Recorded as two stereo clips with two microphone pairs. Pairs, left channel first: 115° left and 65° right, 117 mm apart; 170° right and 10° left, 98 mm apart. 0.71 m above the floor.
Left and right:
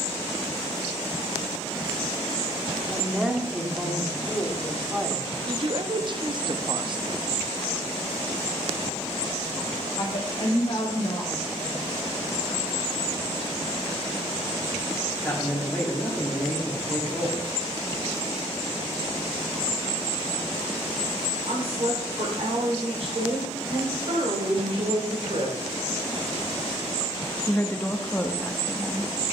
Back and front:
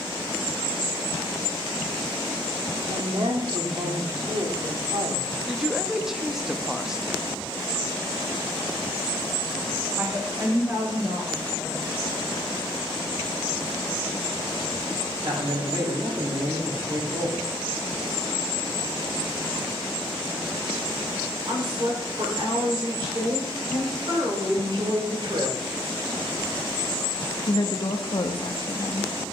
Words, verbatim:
Did you ever taste the pasta? And now no. That's the way to nothing really. I slept for hours each day and thoroughly enjoyed the trip. You heard the door close, actually.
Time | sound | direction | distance
2.9 | a woman speaking | 25° left | 1.5 m
5.5 | a woman speaking | 75° right | 0.6 m
10.0 | a woman speaking | 75° left | 2 m
15.2 | a man speaking | 35° left | 1.6 m
21.5 | a woman speaking | 30° right | 2.5 m
27.5 | a woman speaking | 170° right | 0.7 m